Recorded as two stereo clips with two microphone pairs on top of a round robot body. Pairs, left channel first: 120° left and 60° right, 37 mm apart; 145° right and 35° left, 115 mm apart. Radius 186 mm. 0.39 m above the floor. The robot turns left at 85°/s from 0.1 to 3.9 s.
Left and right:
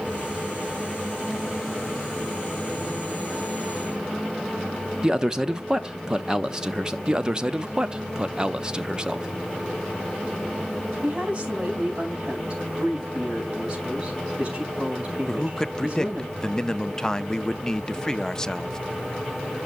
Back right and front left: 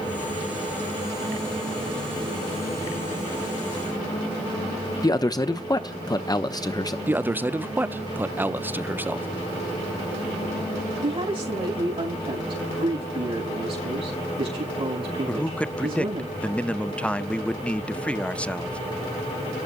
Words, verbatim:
The other side of what? Thought Alice to herself. The other side of what? Thought Alice to herself. He had a slightly unkempt, brief beard on his face, his cheekbones peaked. Who could predict the minimum time we would need to free ourselves?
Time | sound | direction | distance
5.0 | a man speaking | 125° right | 1.1 m
7.1 | a man speaking | 15° right | 1.1 m
11.0 | a woman speaking | 5° right | 5 m
15.3 | a man speaking | 150° left | 0.8 m